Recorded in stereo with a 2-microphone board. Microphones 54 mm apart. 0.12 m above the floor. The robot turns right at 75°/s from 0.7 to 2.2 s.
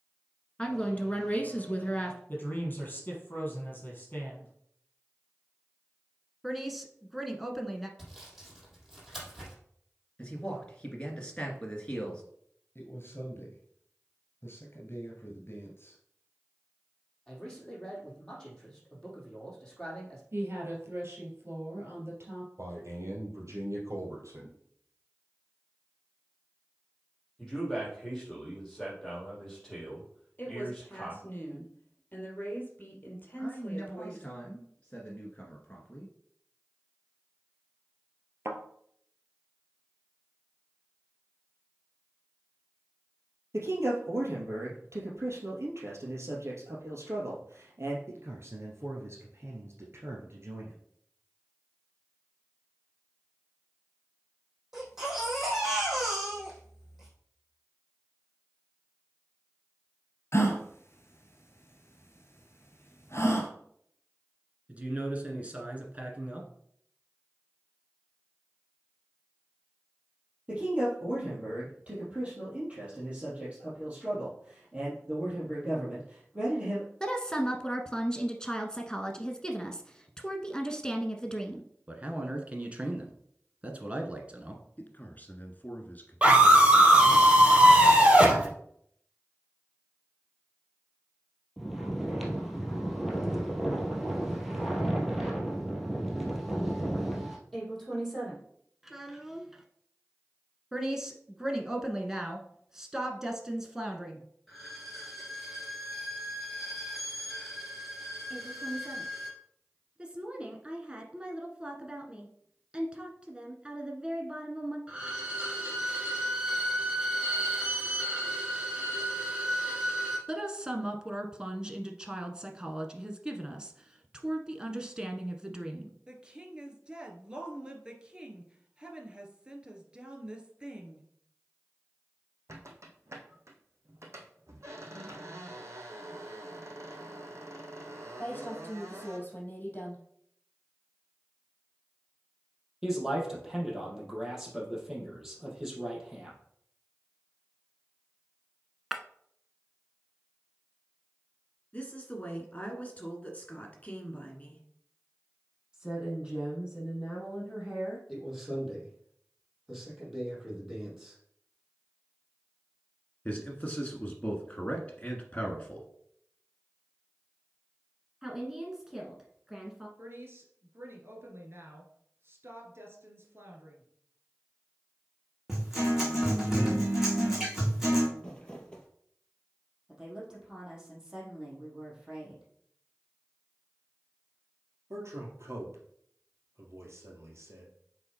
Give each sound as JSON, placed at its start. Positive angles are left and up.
{"t": 0.6, "sound": "a woman speaking", "azimuth_deg": 35, "distance_m": 1.3}
{"t": 2.3, "sound": "a man speaking", "side_deg": 35, "distance_m": 4.0}
{"t": 6.4, "sound": "a woman speaking", "side_deg": 0, "distance_m": 1.2}
{"t": 8.0, "sound": "sawing", "side_deg": 0, "distance_m": 4.5}
{"t": 10.2, "sound": "a man speaking", "side_deg": 20, "distance_m": 1.9}
{"t": 12.8, "sound": "a man speaking", "side_deg": 50, "distance_m": 1.9}
{"t": 17.3, "sound": "a man speaking", "side_deg": 15, "distance_m": 4.0}
{"t": 20.3, "sound": "a woman speaking", "side_deg": -55, "distance_m": 3.0}
{"t": 22.6, "sound": "a man speaking", "side_deg": -70, "distance_m": 3.0}
{"t": 27.4, "sound": "a man speaking", "side_deg": 10, "distance_m": 4.5}
{"t": 30.4, "sound": "a woman speaking", "side_deg": 35, "distance_m": 2.5}
{"t": 33.4, "sound": "a man speaking", "side_deg": 25, "distance_m": 1.4}
{"t": 38.5, "sound": "a thud", "side_deg": -55, "distance_m": 1.4}
{"t": 43.5, "sound": "a man speaking", "side_deg": -60, "distance_m": 3.0}
{"t": 48.1, "sound": "a man speaking", "side_deg": -55, "distance_m": 1.8}
{"t": 54.7, "sound": "a baby crying", "side_deg": -5, "distance_m": 4.0}
{"t": 60.3, "sound": "a gasp", "side_deg": 55, "distance_m": 1.6}
{"t": 64.7, "sound": "a man speaking", "side_deg": -25, "distance_m": 1.8}
{"t": 70.5, "sound": "a man speaking", "side_deg": -25, "distance_m": 3.0}
{"t": 77.0, "sound": "a woman speaking", "side_deg": 15, "distance_m": 1.1}
{"t": 81.9, "sound": "a man speaking", "side_deg": -25, "distance_m": 1.3}
{"t": 84.8, "sound": "a man speaking", "side_deg": 35, "distance_m": 1.3}
{"t": 86.2, "sound": "a scream", "side_deg": -25, "distance_m": 3.5}
{"t": 91.6, "sound": "snoring", "side_deg": -5, "distance_m": 1.8}
{"t": 97.5, "sound": "a woman speaking", "side_deg": 5, "distance_m": 4.5}
{"t": 98.8, "sound": "a child speaking", "side_deg": -5, "distance_m": 0.8}
{"t": 100.7, "sound": "a woman speaking", "side_deg": -10, "distance_m": 1.2}
{"t": 104.5, "sound": "a violin", "side_deg": 0, "distance_m": 2.5}
{"t": 108.3, "sound": "a woman speaking", "side_deg": -20, "distance_m": 1.5}
{"t": 114.9, "sound": "a violin", "side_deg": -20, "distance_m": 1.9}
{"t": 120.3, "sound": "a woman speaking", "side_deg": -15, "distance_m": 1.0}
{"t": 126.1, "sound": "a woman speaking", "side_deg": -20, "distance_m": 1.6}
{"t": 132.5, "sound": "a squeak", "side_deg": -60, "distance_m": 1.5}
{"t": 138.2, "sound": "a woman speaking", "side_deg": 35, "distance_m": 4.0}
{"t": 142.8, "sound": "a man speaking", "side_deg": -5, "distance_m": 3.5}
{"t": 148.9, "sound": "breaking glass", "side_deg": -5, "distance_m": 0.8}
{"t": 151.7, "sound": "a woman speaking", "side_deg": 25, "distance_m": 1.6}
{"t": 155.7, "sound": "a woman speaking", "side_deg": -15, "distance_m": 4.5}
{"t": 158.1, "sound": "a man speaking", "side_deg": 0, "distance_m": 4.5}
{"t": 163.2, "sound": "a man speaking", "side_deg": 25, "distance_m": 1.4}
{"t": 168.2, "sound": "a woman speaking", "side_deg": -10, "distance_m": 1.5}
{"t": 170.0, "sound": "a woman speaking", "side_deg": -50, "distance_m": 2.5}
{"t": 175.5, "sound": "a guitar", "side_deg": -5, "distance_m": 4.5}
{"t": 178.2, "sound": "crumpling", "side_deg": 20, "distance_m": 1.7}
{"t": 179.9, "sound": "a woman speaking", "side_deg": -15, "distance_m": 3.5}
{"t": 184.9, "sound": "a man speaking", "side_deg": -60, "distance_m": 2.5}